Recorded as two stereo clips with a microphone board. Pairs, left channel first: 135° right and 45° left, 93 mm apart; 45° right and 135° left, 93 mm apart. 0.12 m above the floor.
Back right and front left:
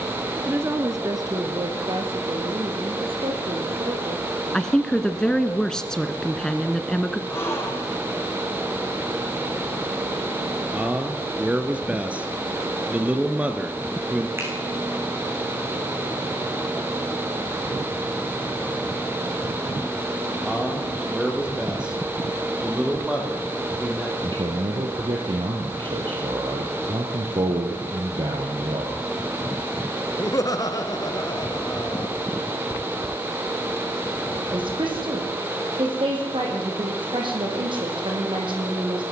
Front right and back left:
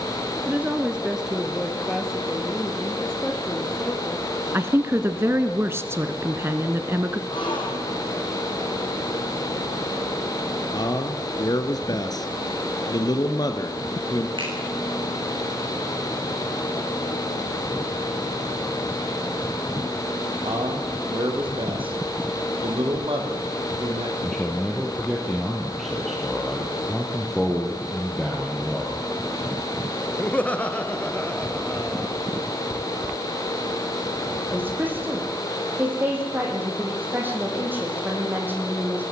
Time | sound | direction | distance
0.5 | a woman speaking | 85° left | 1.6 m
4.5 | a woman speaking | 150° left | 1.5 m
7.3 | a gasp | 75° right | 4.5 m
10.7 | a man speaking | 25° right | 1.7 m
14.4 | a finger snap | 110° left | 6.5 m
20.4 | a man speaking | 125° left | 5.5 m
24.2 | a man speaking | 45° left | 3 m
30.2 | laughter | 115° right | 1.6 m
34.5 | a woman speaking | 65° left | 6 m